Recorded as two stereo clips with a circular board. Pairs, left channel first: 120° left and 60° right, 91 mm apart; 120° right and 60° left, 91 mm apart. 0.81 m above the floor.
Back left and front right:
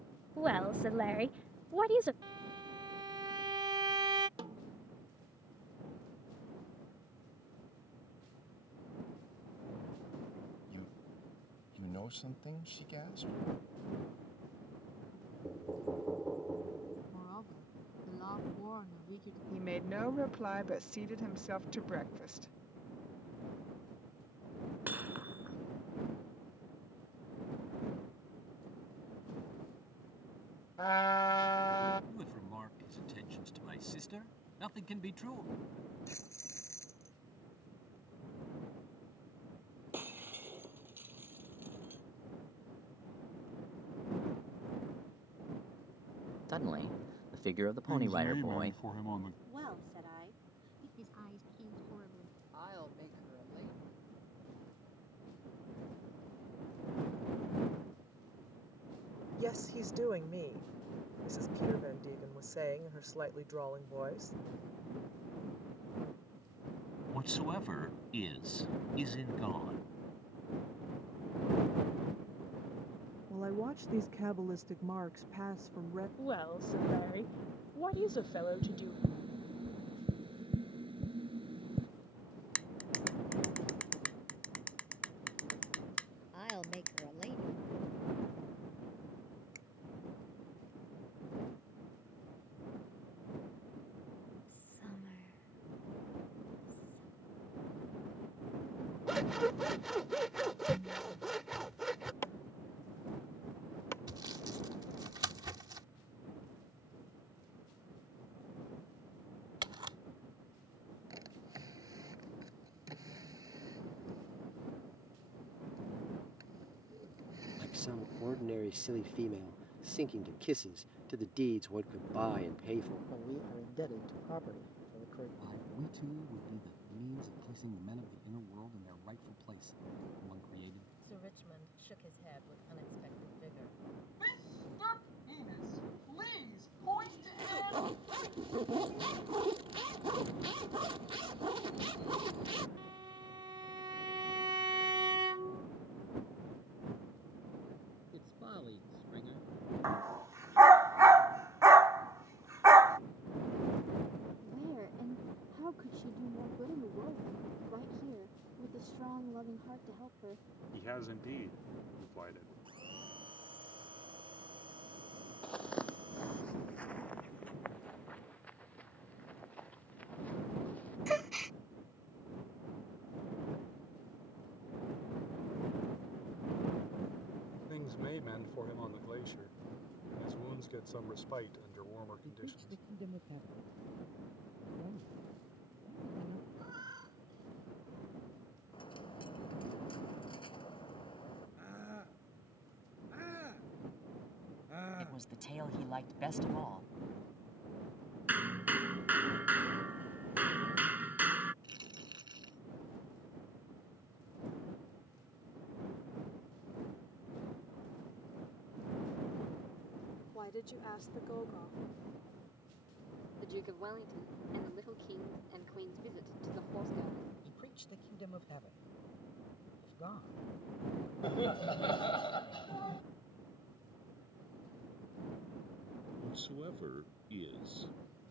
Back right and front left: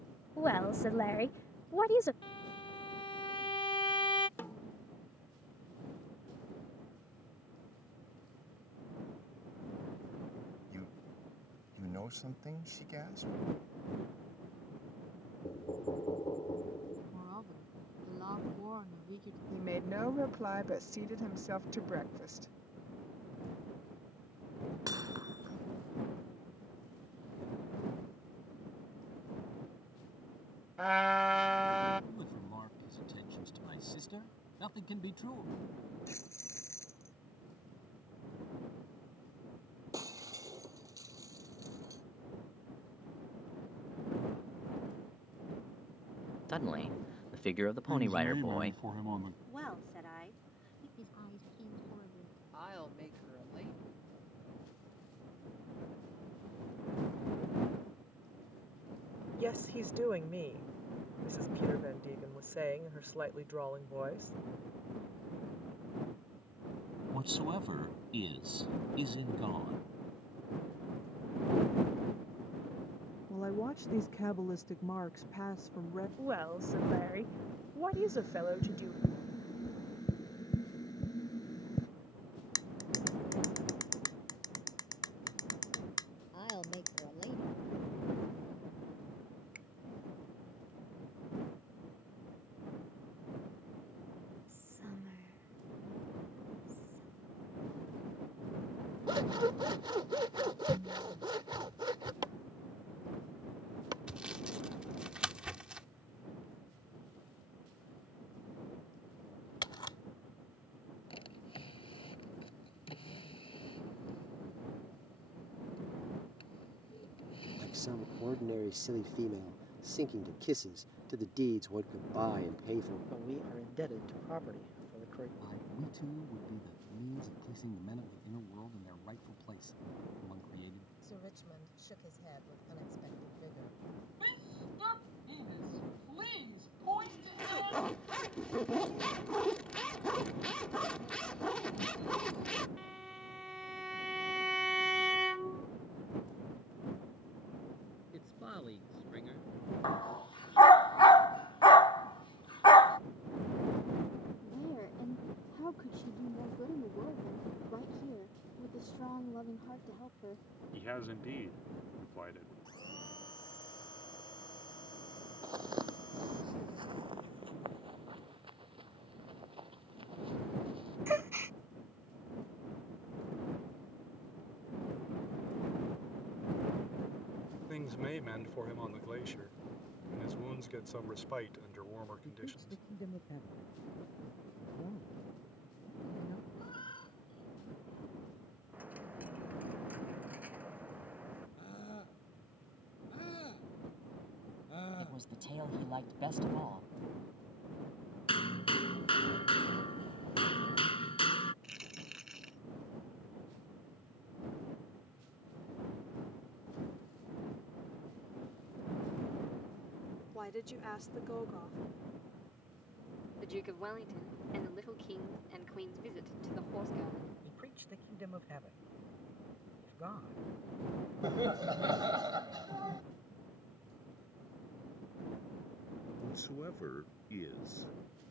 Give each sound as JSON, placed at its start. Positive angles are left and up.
{"t": 0.4, "sound": "a woman speaking", "azimuth_deg": -115}
{"t": 2.2, "sound": "a violin", "azimuth_deg": -95}
{"t": 4.4, "sound": "a snare drum", "azimuth_deg": -55}
{"t": 10.7, "sound": "a man speaking", "azimuth_deg": 110}
{"t": 15.4, "sound": "knocking", "azimuth_deg": -145}
{"t": 17.1, "sound": "a woman speaking", "azimuth_deg": 90}
{"t": 19.5, "sound": "a woman speaking", "azimuth_deg": 20}
{"t": 24.9, "sound": "hammering", "azimuth_deg": 10}
{"t": 30.8, "sound": "a trumpet", "azimuth_deg": 140}
{"t": 32.1, "sound": "a man speaking", "azimuth_deg": -155}
{"t": 36.1, "sound": "keys jangling", "azimuth_deg": 180}
{"t": 39.9, "sound": "breaking glass", "azimuth_deg": 10}
{"t": 46.5, "sound": "a man speaking", "azimuth_deg": -45}
{"t": 47.9, "sound": "a man speaking", "azimuth_deg": 90}
{"t": 49.5, "sound": "a woman speaking", "azimuth_deg": -40}
{"t": 51.0, "sound": "a woman speaking", "azimuth_deg": -145}
{"t": 52.5, "sound": "a woman speaking", "azimuth_deg": -25}
{"t": 59.4, "sound": "a woman speaking", "azimuth_deg": -10}
{"t": 67.1, "sound": "a man speaking", "azimuth_deg": 40}
{"t": 73.3, "sound": "a woman speaking", "azimuth_deg": -90}
{"t": 76.2, "sound": "a woman speaking", "azimuth_deg": 110}
{"t": 77.9, "sound": "tapping", "azimuth_deg": -75}
{"t": 82.5, "sound": "cutlery clinking", "azimuth_deg": -165}
{"t": 86.3, "sound": "a woman speaking", "azimuth_deg": -155}
{"t": 89.5, "sound": "a finger snap", "azimuth_deg": -15}
{"t": 94.5, "sound": "whispering", "azimuth_deg": 75}
{"t": 99.1, "sound": "scissors", "azimuth_deg": 25}
{"t": 102.2, "sound": "chopping", "azimuth_deg": 70}
{"t": 104.1, "sound": "sawing", "azimuth_deg": -20}
{"t": 109.6, "sound": "a camera shutter", "azimuth_deg": -90}
{"t": 111.1, "sound": "a drawer", "azimuth_deg": -105}
{"t": 117.6, "sound": "a man speaking", "azimuth_deg": 15}
{"t": 123.1, "sound": "a man speaking", "azimuth_deg": 145}
{"t": 125.4, "sound": "a man speaking", "azimuth_deg": -85}
{"t": 131.0, "sound": "a woman speaking", "azimuth_deg": -170}
{"t": 134.2, "sound": "a shout", "azimuth_deg": 80}
{"t": 137.0, "sound": "a zipper", "azimuth_deg": -45}
{"t": 142.8, "sound": "a violin", "azimuth_deg": -25}
{"t": 148.1, "sound": "a man speaking", "azimuth_deg": -25}
{"t": 149.8, "sound": "a dog barking", "azimuth_deg": -110}
{"t": 154.4, "sound": "a woman speaking", "azimuth_deg": -90}
{"t": 160.7, "sound": "a man speaking", "azimuth_deg": 170}
{"t": 162.7, "sound": "a blender", "azimuth_deg": -85}
{"t": 165.4, "sound": "footsteps", "azimuth_deg": 45}
{"t": 171.1, "sound": "a gasp", "azimuth_deg": 25}
{"t": 177.7, "sound": "a man speaking", "azimuth_deg": 150}
{"t": 182.2, "sound": "a man speaking", "azimuth_deg": -75}
{"t": 186.6, "sound": "a cat meowing", "azimuth_deg": -100}
{"t": 188.7, "sound": "a dropped coin", "azimuth_deg": 130}
{"t": 191.6, "sound": "a scream", "azimuth_deg": -125}
{"t": 195.0, "sound": "a man speaking", "azimuth_deg": 35}
{"t": 198.3, "sound": "hammering", "azimuth_deg": -130}
{"t": 201.6, "sound": "keys jangling", "azimuth_deg": -25}
{"t": 210.3, "sound": "a woman speaking", "azimuth_deg": 150}
{"t": 213.4, "sound": "a woman speaking", "azimuth_deg": -25}
{"t": 217.4, "sound": "a man speaking", "azimuth_deg": 125}
{"t": 221.2, "sound": "laughter", "azimuth_deg": 100}
{"t": 226.2, "sound": "a man speaking", "azimuth_deg": -60}